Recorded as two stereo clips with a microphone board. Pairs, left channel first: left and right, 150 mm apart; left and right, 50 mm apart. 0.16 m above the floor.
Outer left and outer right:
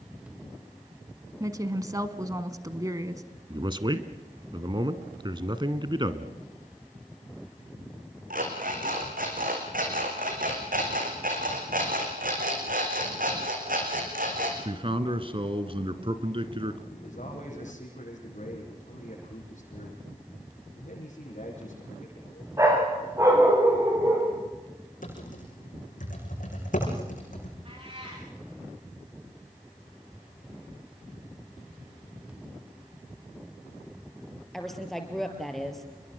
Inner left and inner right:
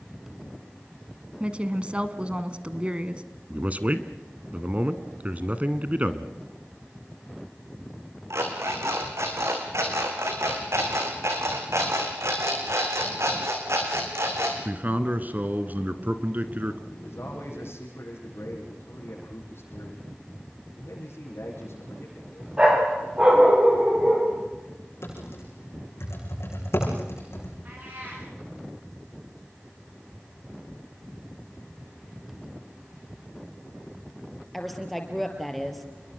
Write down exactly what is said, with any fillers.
Mitya himself was almost delirious. We must wait. At the moment, there's nothing to be done. We found ourselves under perpendicular. There's always a secret at the grave. Only a group is here. What did you like this Ever since I grew up, that is.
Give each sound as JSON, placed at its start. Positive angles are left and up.
{"t": 1.4, "sound": "a woman speaking", "side_deg": -25, "distance_m": 1.2}
{"t": 3.5, "sound": "a man speaking", "side_deg": -35, "distance_m": 1.3}
{"t": 8.3, "sound": "an alarm clock", "side_deg": -80, "distance_m": 5.0}
{"t": 14.7, "sound": "a man speaking", "side_deg": -40, "distance_m": 1.8}
{"t": 16.9, "sound": "a man speaking", "side_deg": 60, "distance_m": 8.5}
{"t": 22.6, "sound": "a dog barking", "side_deg": -20, "distance_m": 6.5}
{"t": 25.0, "sound": "typing on a keyboard", "side_deg": 65, "distance_m": 7.5}
{"t": 27.6, "sound": "a cat meowing", "side_deg": -40, "distance_m": 9.5}
{"t": 34.5, "sound": "a woman speaking", "side_deg": 0, "distance_m": 3.5}